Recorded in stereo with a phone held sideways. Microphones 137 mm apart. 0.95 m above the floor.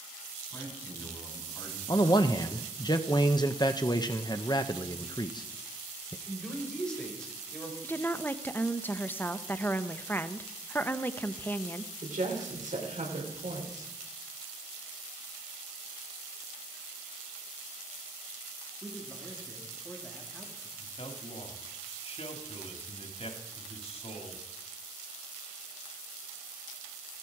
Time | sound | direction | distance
0.5 | a man speaking | 15° left (ahead or behind) | 9 m
1.9 | a man speaking | 30° left (ahead or behind) | 0.7 m
6.3 | a man speaking | 5° left (ahead or behind) | 4.5 m
7.8 | a woman speaking | 15° left (ahead or behind) | 0.8 m
12.0 | a woman speaking | 70° right (ahead or behind) | 3.5 m
18.8 | a man speaking | centre (ahead or behind) | 2.5 m
20.8 | a man speaking | 50° left (ahead or behind) | 2 m